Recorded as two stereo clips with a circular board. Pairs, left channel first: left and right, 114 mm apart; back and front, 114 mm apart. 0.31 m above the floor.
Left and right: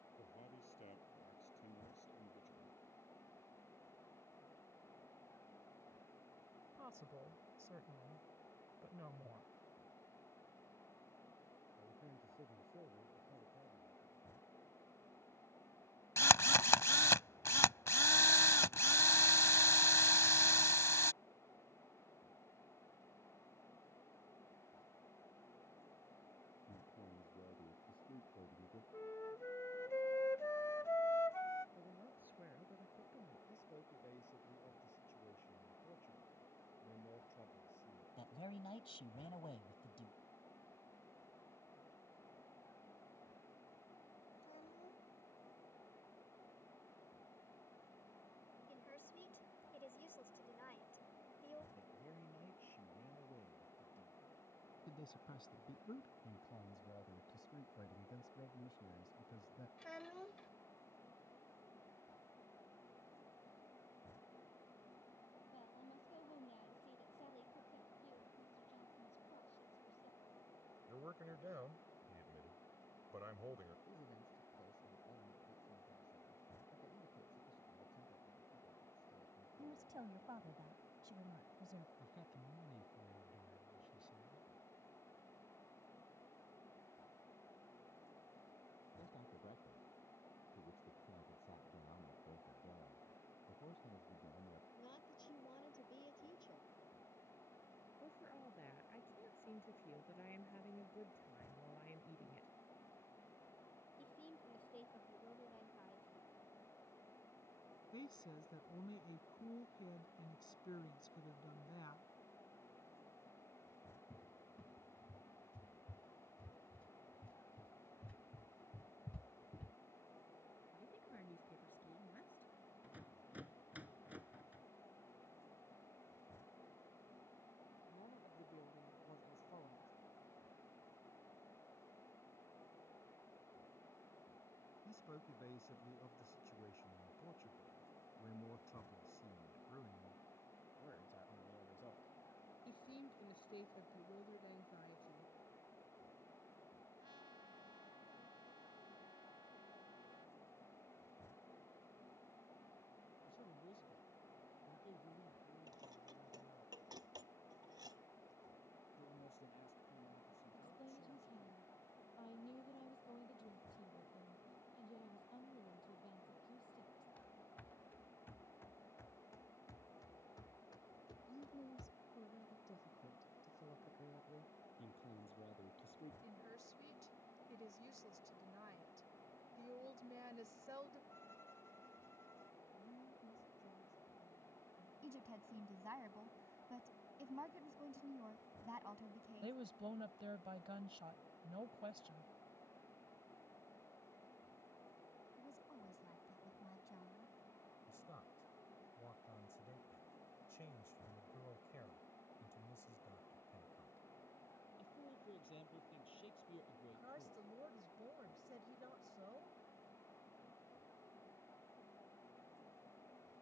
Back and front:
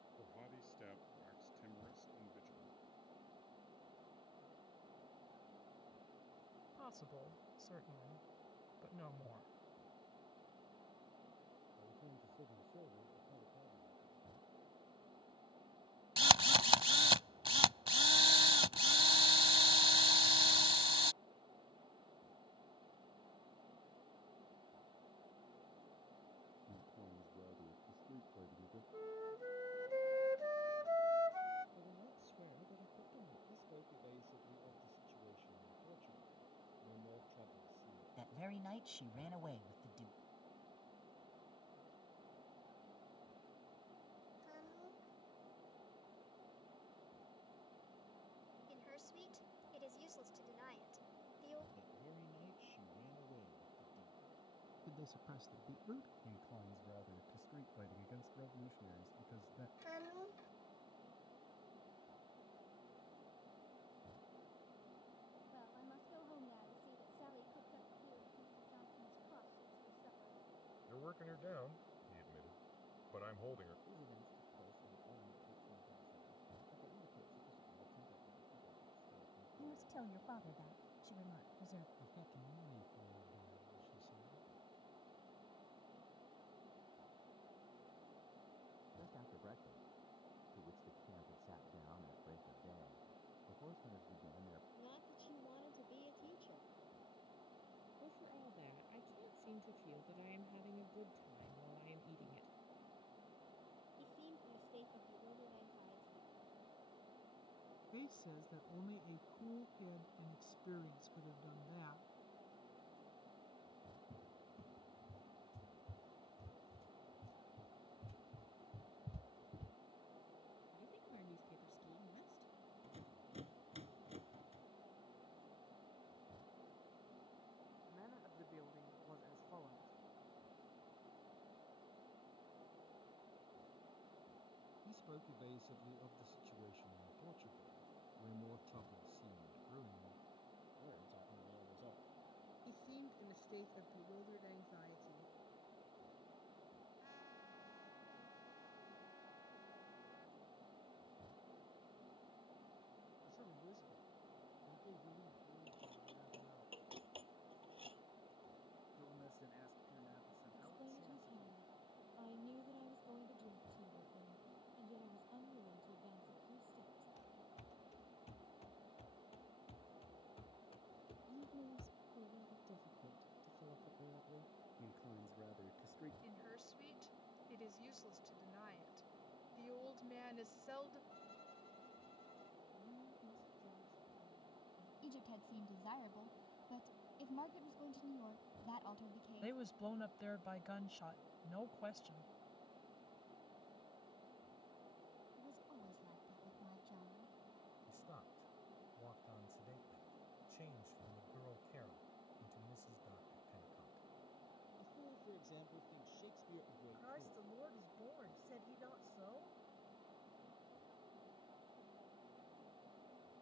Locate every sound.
0.2 s a man speaking: 100° left; by 2.8 s 90° left
6.8 s a woman speaking: 100° right
11.8 s a man speaking: 30° right
16.2 s a drill: 25° left
26.7 s a man speaking: 50° left
28.9 s a flute: 35° left
31.8 s a woman speaking: 15° right
33.5 s a man speaking: 20° left
38.2 s a man speaking: 85° left
44.4 s a child speaking: 60° left
48.7 s a woman speaking: 80° left
51.7 s a man speaking: 160° left
54.9 s a man speaking: 45° left
56.2 s a man speaking: 125° left
59.8 s a child speaking: 15° left
65.5 s a woman speaking: 110° left
70.9 s a man speaking: 125° right
73.9 s a man speaking: 40° left
79.6 s a woman speaking: 135° right
82.0 s a man speaking: 170° right
89.0 s a man speaking: 60° left
94.8 s a woman speaking: 140° left
98.0 s a woman speaking: 20° left
104.0 s a woman speaking: 15° left
107.9 s a woman speaking: 140° left
114.1 s a cupboard door: 10° left
120.7 s a woman speaking: 160° left
122.8 s a rattle: 15° right
127.9 s a woman speaking: 70° left
134.8 s a man speaking: 25° left
140.8 s a man speaking: 20° left
142.7 s a woman speaking: 130° left
147.0 s a trumpet: 50° right
153.2 s a man speaking: 125° left
155.7 s dishes clattering: 35° right
159.0 s a man speaking: 70° left
160.5 s a woman speaking: 40° left
167.2 s running footsteps: 170° left; by 171.9 s 135° left
170.9 s a woman speaking: 25° left
174.8 s a man speaking: 115° left
176.2 s a woman speaking: 80° right
181.1 s a violin: 155° left
182.6 s a woman speaking: 95° left
185.0 s a woman speaking: 155° right
189.4 s a woman speaking: 90° right
195.4 s a woman speaking: 35° left
197.9 s a man speaking: 135° left
204.8 s a man speaking: 125° left
206.9 s a woman speaking: 55° right